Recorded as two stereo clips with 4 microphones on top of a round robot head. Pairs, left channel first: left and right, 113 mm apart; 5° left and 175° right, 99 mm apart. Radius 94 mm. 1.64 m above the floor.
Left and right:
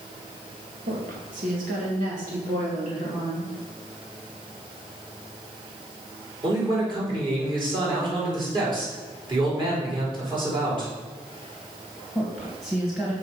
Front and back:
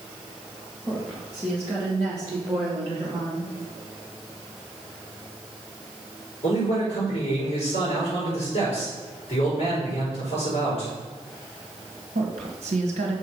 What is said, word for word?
Poor Potsy has got a nasty boil under her arm. Only when accompanying his son out onto the steps, the old man began to fuss about. Poor Potsy has got a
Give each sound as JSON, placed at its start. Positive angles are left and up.
{"t": 0.9, "sound": "a woman speaking", "azimuth_deg": -90, "distance_m": 2.0}
{"t": 6.4, "sound": "a man speaking", "azimuth_deg": -40, "distance_m": 4.5}
{"t": 12.2, "sound": "a woman speaking", "azimuth_deg": -165, "distance_m": 1.5}